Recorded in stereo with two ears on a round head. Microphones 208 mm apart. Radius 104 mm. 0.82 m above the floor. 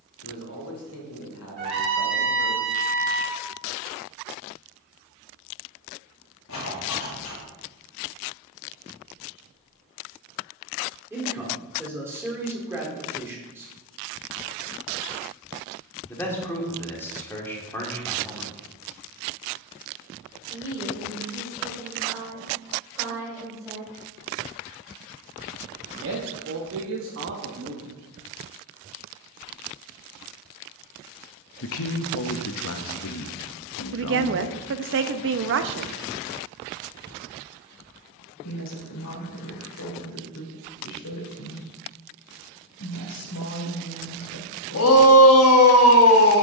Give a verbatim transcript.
He was always taking the pattern from observing. Income is a series of gratifications. The best proof of this is furnished by Homer. Immediately he spoke his eye, sighed, and said, "Yet all figures are of movement." The king followed the dragon's lead. To begin with, for the sake of being Russian. Oh!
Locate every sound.
0.2 s a man speaking: 70° left (ahead or behind), 2.5 m
1.6 s a trumpet: 25° right (ahead or behind), 2.5 m
6.5 s a zipper: 65° left (ahead or behind), 3 m
11.1 s a man speaking: 10° right (ahead or behind), 2 m
16.1 s a man speaking: 10° left (ahead or behind), 1.7 m
20.5 s a woman speaking: 15° right (ahead or behind), 2.5 m
26.0 s a man speaking: 60° right (ahead or behind), 0.9 m
31.6 s a man speaking: 60° left (ahead or behind), 0.7 m
33.9 s a woman speaking: 55° right (ahead or behind), 0.5 m
38.4 s a woman speaking: 80° left, 2.5 m
44.7 s a shout: 70° left (ahead or behind), 1.2 m